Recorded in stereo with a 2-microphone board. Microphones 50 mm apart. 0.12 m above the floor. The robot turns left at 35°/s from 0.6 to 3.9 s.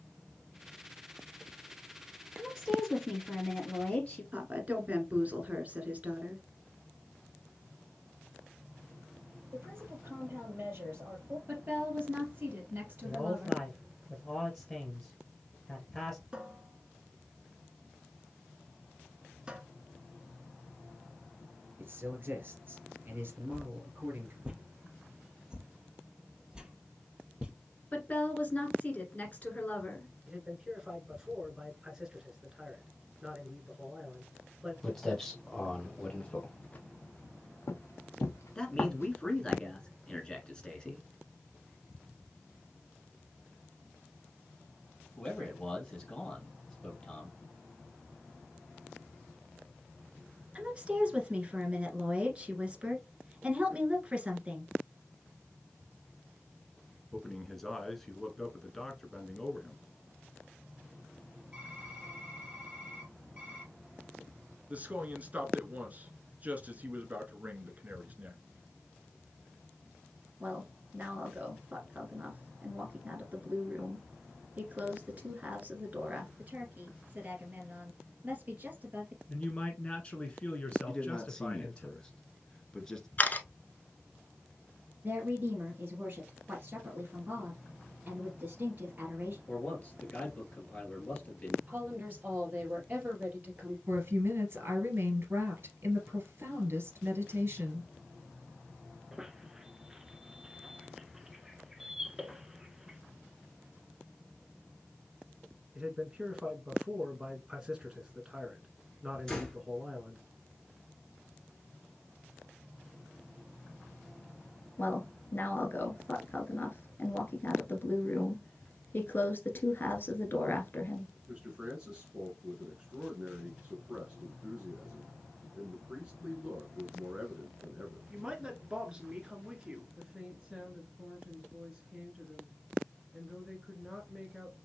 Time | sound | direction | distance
2.4 | a woman speaking | 160° right | 3 m
4.3 | a woman speaking | 30° right (ahead or behind) | 1.5 m
9.5 | a woman speaking | 50° right (ahead or behind) | 3 m
11.5 | a woman speaking | 40° right (ahead or behind) | 3 m
13.0 | a man speaking | 15° left (ahead or behind) | 2.5 m
16.3 | a cupboard door | 20° right (ahead or behind) | 1.1 m
21.8 | a man speaking | 45° right (ahead or behind) | 2 m
23.5 | a whoosh | 20° right (ahead or behind) | 0.8 m
27.9 | a woman speaking | 30° left (ahead or behind) | 1.7 m
30.3 | a man speaking | 15° right (ahead or behind) | 1.7 m
34.8 | footsteps | 10° left (ahead or behind) | 2 m
38.5 | a man speaking | 15° left (ahead or behind) | 1.5 m
45.2 | a man speaking | 20° left (ahead or behind) | 3.5 m
50.5 | a woman speaking | 25° right (ahead or behind) | 1.5 m
57.1 | a man speaking | 5° left (ahead or behind) | 1.2 m
61.5 | typing on a keyboard | 30° right (ahead or behind) | 1.9 m
64.7 | a man speaking | 35° right (ahead or behind) | 1.2 m
70.4 | a woman speaking | 35° right (ahead or behind) | 2.0 m
76.4 | a woman speaking | 35° right (ahead or behind) | 2 m
79.3 | a man speaking | 20° left (ahead or behind) | 1.1 m
80.9 | a man speaking | 10° left (ahead or behind) | 1.4 m
83.2 | a camera shutter | 35° left (ahead or behind) | 0.9 m
85.0 | a woman speaking | 35° right (ahead or behind) | 2 m
89.5 | a man speaking | 30° left (ahead or behind) | 2.5 m
91.7 | a woman speaking | 35° right (ahead or behind) | 2.5 m
93.9 | a woman speaking | 55° right (ahead or behind) | 2.5 m
99.1 | a squeak | 10° right (ahead or behind) | 0.7 m
105.8 | a man speaking | 15° right (ahead or behind) | 1.1 m
109.3 | a door slam | 15° left (ahead or behind) | 1.9 m
114.8 | a woman speaking | 45° left (ahead or behind) | 1.4 m
121.3 | a man speaking | 20° right (ahead or behind) | 1.3 m
128.1 | a woman speaking | 20° right (ahead or behind) | 1.3 m
130.0 | a woman speaking | 10° right (ahead or behind) | 1.2 m